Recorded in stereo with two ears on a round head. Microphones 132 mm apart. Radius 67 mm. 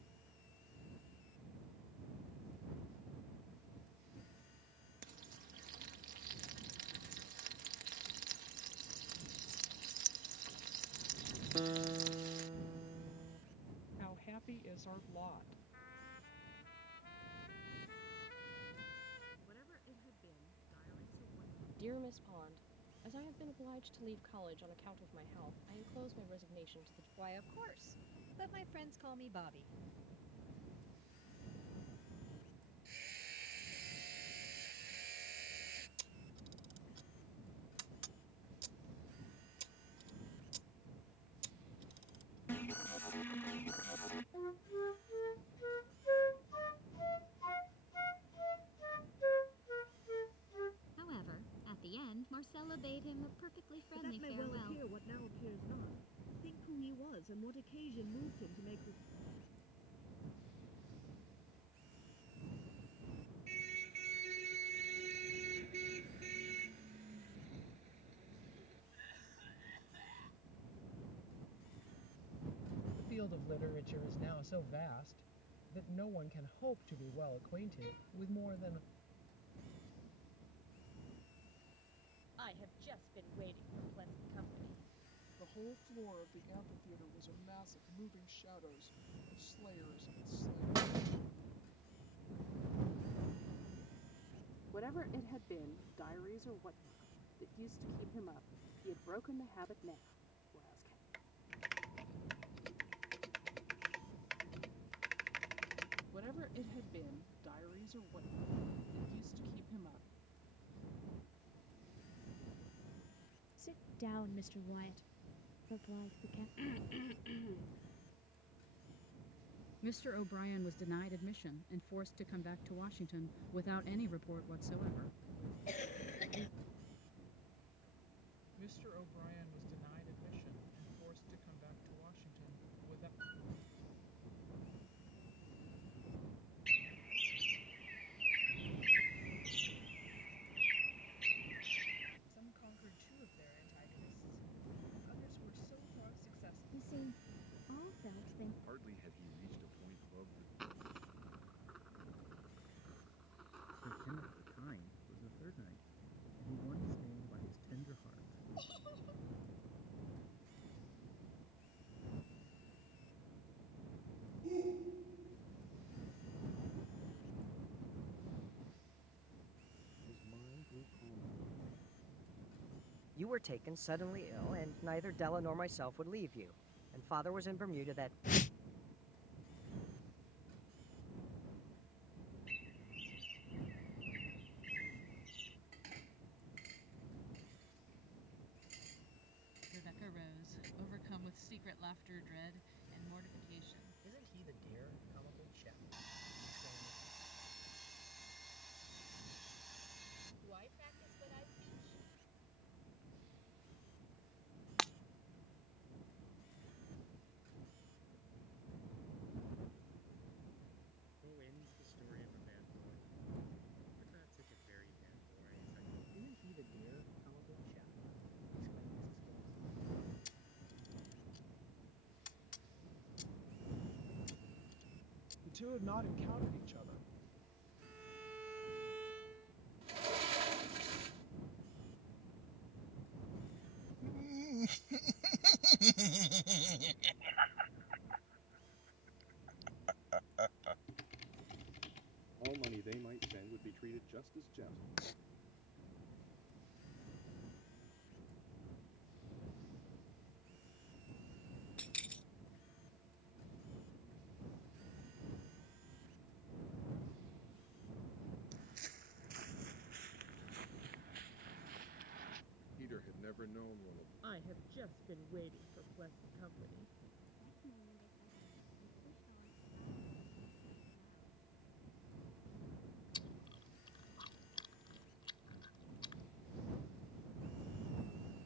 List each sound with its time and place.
5.0 s frying: 70° right (ahead or behind)
11.6 s a guitar: 30° right (ahead or behind)
14.0 s a woman speaking: 55° left (ahead or behind)
15.7 s a trumpet: 80° left
19.5 s a woman speaking: 20° left (ahead or behind)
21.8 s a woman speaking: 40° right (ahead or behind)
27.2 s a woman speaking: 55° right (ahead or behind)
32.9 s hammering: 75° right (ahead or behind)
36.0 s a camera shutter: 40° right (ahead or behind)
42.5 s an alarm: 15° left (ahead or behind)
44.3 s a flute: 25° left (ahead or behind)
51.0 s a woman speaking: 35° left (ahead or behind)
54.0 s a woman speaking: 55° left (ahead or behind)
63.5 s a car horn: 50° right (ahead or behind)
68.9 s a cough: 65° right (ahead or behind)
73.0 s a woman speaking: 70° left (ahead or behind)
77.8 s a violin: 85° left
82.4 s a woman speaking: 30° right (ahead or behind)
85.4 s a woman speaking: 35° left (ahead or behind)
90.8 s a squeak: 25° right (ahead or behind)
94.7 s a woman speaking: 25° left (ahead or behind)
101.1 s typing on a keyboard: centre (ahead or behind)
106.1 s a woman speaking: 40° right (ahead or behind)
113.6 s a woman speaking: 65° left (ahead or behind)
116.6 s throat clearing: 55° left (ahead or behind)
119.8 s a woman speaking: 75° left (ahead or behind)
125.7 s a cough: 60° left (ahead or behind)
128.6 s a woman speaking: 80° right
133.2 s a flute: 10° right (ahead or behind)
136.7 s a bird: 5° left (ahead or behind)
142.3 s a woman speaking: 65° left (ahead or behind)
146.7 s a woman speaking: 70° left (ahead or behind)
148.6 s a man speaking: 75° right (ahead or behind)
150.6 s a dropped coin: centre (ahead or behind)
153.8 s a man speaking: 25° left (ahead or behind)
158.6 s a giggle: 35° left (ahead or behind)
164.4 s a shout: 70° right (ahead or behind)
170.1 s a man speaking: 10° left (ahead or behind)
173.2 s a man speaking: 20° right (ahead or behind)
178.2 s a whoosh: 60° left (ahead or behind)
182.5 s a bird: 5° left (ahead or behind)
185.7 s dishes clattering: 55° right (ahead or behind)
189.7 s a woman speaking: 80° right
194.0 s a man speaking: 85° right
195.9 s sawing: centre (ahead or behind)
200.4 s a woman speaking: 50° right (ahead or behind)
204.8 s breaking glass: 5° left (ahead or behind)
211.2 s a man speaking: 90° right
216.1 s a man speaking: 80° right
220.2 s a camera shutter: 65° left (ahead or behind)
225.4 s a woman speaking: 40° right (ahead or behind)
227.8 s a violin: 10° right (ahead or behind)
229.8 s a sliding door: 40° right (ahead or behind)
234.0 s laughter: 60° right (ahead or behind)
240.9 s typing on a keyboard: 50° left (ahead or behind)
242.4 s a man speaking: 50° right (ahead or behind)
245.0 s writing: 75° left (ahead or behind)
251.8 s keys jangling: 10° left (ahead or behind)
258.5 s footsteps: 60° right (ahead or behind); by 262.4 s 70° right (ahead or behind)
262.8 s a man speaking: 75° left (ahead or behind)
264.2 s a woman speaking: 30° right (ahead or behind)
267.4 s a woman speaking: 55° left (ahead or behind)
273.1 s chewing: 35° left (ahead or behind)